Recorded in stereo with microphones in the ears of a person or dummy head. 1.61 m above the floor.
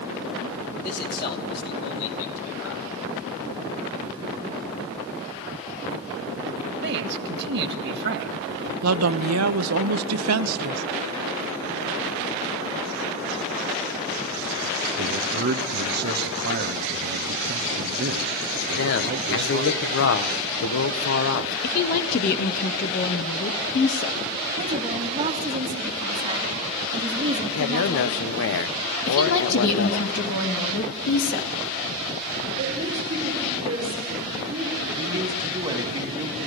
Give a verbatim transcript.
This itself is the only thing to be proud of. Blades continue to be framed. La Daumière was almost defenseless. They were heard to assess pirates and how defensive this. Then, as we look abroad, the world far off. If you like to be uncomfortable and worried, do so. Winterbourne lost his instinct inside, and his reason had no notion where. If you like to be uncomfortable and worried, do so. You used to do anything.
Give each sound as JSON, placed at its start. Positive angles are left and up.
{"t": 0.8, "sound": "a man speaking", "side_deg": 45, "distance_m": 3.0}
{"t": 6.8, "sound": "a man speaking", "side_deg": -65, "distance_m": 1.7}
{"t": 8.8, "sound": "a woman speaking", "side_deg": -85, "distance_m": 0.9}
{"t": 15.0, "sound": "a man speaking", "side_deg": -55, "distance_m": 1.0}
{"t": 18.7, "sound": "a man speaking", "side_deg": 65, "distance_m": 1.1}
{"t": 21.6, "sound": "a woman speaking", "side_deg": 50, "distance_m": 0.9}
{"t": 24.6, "sound": "a woman speaking", "side_deg": -35, "distance_m": 2.0}
{"t": 27.5, "sound": "a man speaking", "side_deg": 70, "distance_m": 0.8}
{"t": 29.1, "sound": "a woman speaking", "side_deg": 70, "distance_m": 2.0}
{"t": 32.6, "sound": "a woman speaking", "side_deg": -30, "distance_m": 4.0}
{"t": 34.9, "sound": "a man speaking", "side_deg": -25, "distance_m": 2.5}